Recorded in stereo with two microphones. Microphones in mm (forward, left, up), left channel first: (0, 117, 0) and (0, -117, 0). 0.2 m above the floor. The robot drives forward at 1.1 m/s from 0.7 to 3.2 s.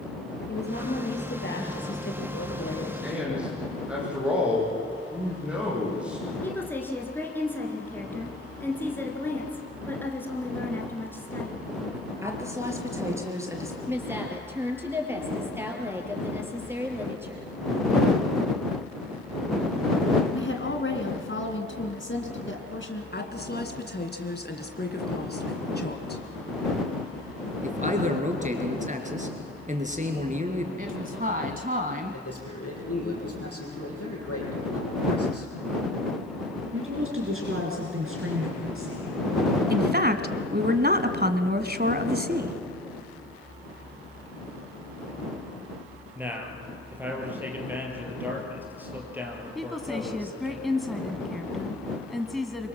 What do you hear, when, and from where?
0.5 s a woman speaking: 45° left (ahead or behind), 5.5 m; by 3.0 s 65° left (ahead or behind), 4 m
3.0 s a man speaking: 5° right (ahead or behind), 9.5 m
6.4 s a woman speaking: 10° left (ahead or behind), 3.5 m
12.2 s a woman speaking: 10° right (ahead or behind), 3.5 m
13.9 s a woman speaking: 10° right (ahead or behind), 4.5 m
20.3 s a woman speaking: 55° left (ahead or behind), 2.5 m
23.1 s a woman speaking: 45° left (ahead or behind), 2.5 m
27.6 s a man speaking: 30° right (ahead or behind), 3 m
30.8 s a woman speaking: 35° right (ahead or behind), 1.4 m
32.1 s a man speaking: 80° left, 6.5 m
36.7 s a woman speaking: 65° right (ahead or behind), 3.5 m
39.7 s a woman speaking: 40° right (ahead or behind), 1.4 m
46.1 s a man speaking: 10° right (ahead or behind), 4.5 m
49.5 s a woman speaking: centre (ahead or behind), 1.4 m